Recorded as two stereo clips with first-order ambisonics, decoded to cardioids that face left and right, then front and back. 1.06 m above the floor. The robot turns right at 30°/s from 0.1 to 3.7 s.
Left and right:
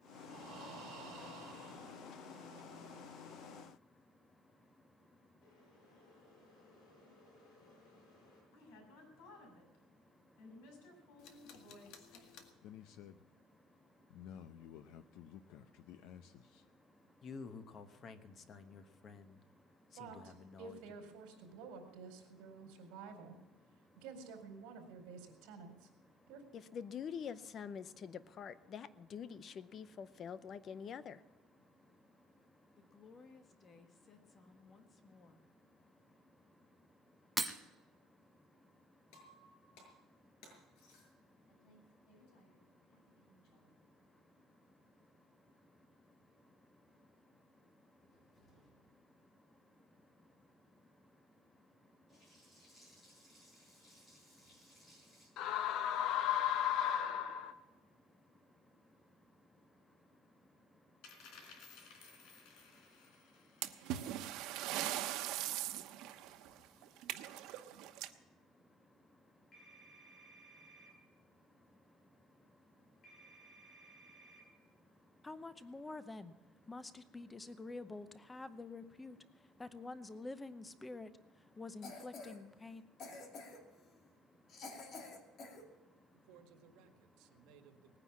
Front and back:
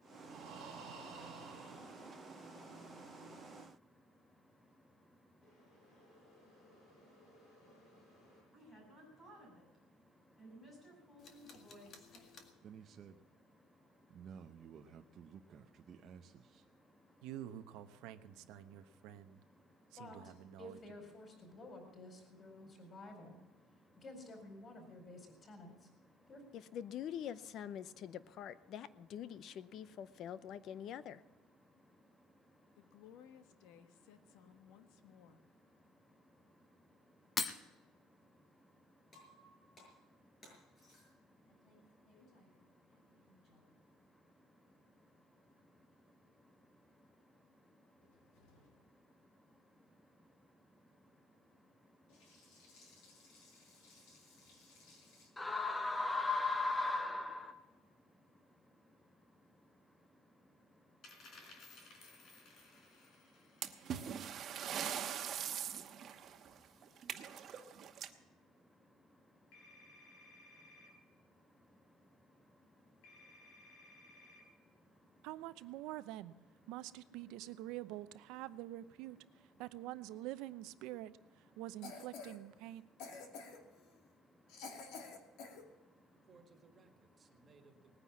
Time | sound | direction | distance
0.3 | breathing | 135° right | 5.5 m
5.4 | boiling | 65° left | 8.5 m
8.5 | a woman speaking | 75° left | 6.5 m
11.2 | ticking | 55° left | 1.9 m
12.6 | a man speaking | 120° left | 0.6 m
17.2 | a man speaking | 150° left | 1.0 m
19.9 | a woman speaking | 65° right | 4.5 m
26.5 | a woman speaking | 40° left | 0.6 m
32.8 | a woman speaking | 25° left | 1.3 m
37.4 | breaking glass | 25° right | 0.9 m
39.1 | breaking glass | 65° left | 6.5 m
41.5 | a woman speaking | 50° left | 8 m
48.0 | a cupboard door | 25° left | 3 m
52.1 | a running tap | 20° left | 10 m
55.4 | a scream | 80° left | 0.6 m
61.0 | a dropped coin | 55° left | 3.5 m
63.6 | a splash | 125° right | 1.0 m
69.5 | a phone ringing | 25° left | 5.5 m
75.2 | a woman speaking | 165° left | 0.7 m
81.8 | a cough | 35° left | 2.5 m
86.1 | a man speaking | 110° right | 1.7 m